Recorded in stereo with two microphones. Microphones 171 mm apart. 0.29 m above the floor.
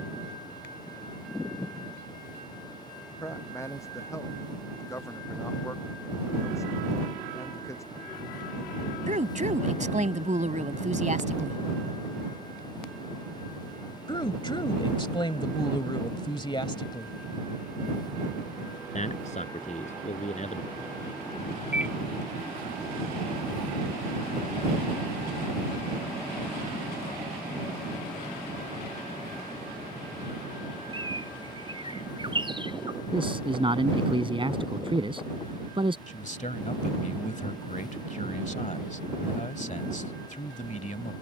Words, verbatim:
Pratt managed to help. The governor could not work with the ocean and the kids. True, true, exclaimed the Boolaroo enthusiastically. True, true, exclaimed the Boolaroo enthusiastically. That, Socrates, will be inevitable. This is not an ecclesiastical treatise, but is... She was staring up at me with her great, curious eyes, that I sensed through the medium of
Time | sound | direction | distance
3.2 | a man speaking | 15° left (ahead or behind) | ?
9.1 | a woman speaking | 45° right (ahead or behind) | ?
14.1 | a woman speaking | 30° left (ahead or behind) | ?
18.9 | a man speaking | 45° left (ahead or behind) | ?
21.7 | a microwave | 10° right (ahead or behind) | ?
30.9 | a bird | 30° right (ahead or behind) | ?
33.1 | a man speaking | 30° right (ahead or behind) | ?
36.1 | a man speaking | 45° left (ahead or behind) | ?